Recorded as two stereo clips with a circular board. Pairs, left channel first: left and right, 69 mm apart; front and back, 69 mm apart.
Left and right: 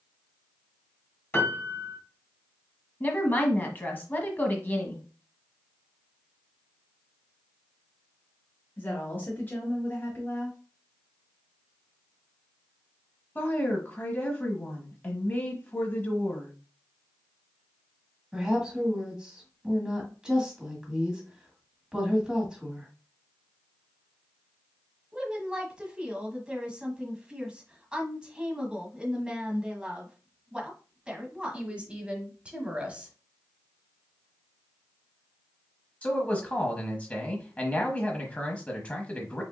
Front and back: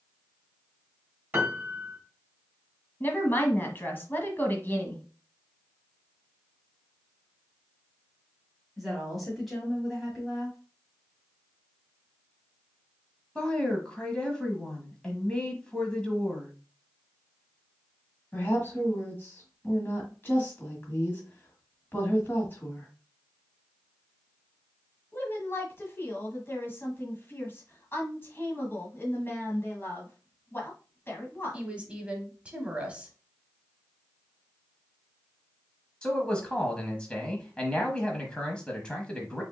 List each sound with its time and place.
1.3 s a piano: 125° left, 1.7 m
3.0 s a woman speaking: 45° left, 1.3 m
8.8 s a woman speaking: 85° left, 1.6 m
13.3 s a woman speaking: 60° left, 1.3 m
18.3 s a woman speaking: 15° right, 1.8 m
25.1 s a woman speaking: 20° right, 1.3 m
31.5 s a woman speaking: 135° right, 1.1 m
36.0 s a man speaking: 55° left, 1.2 m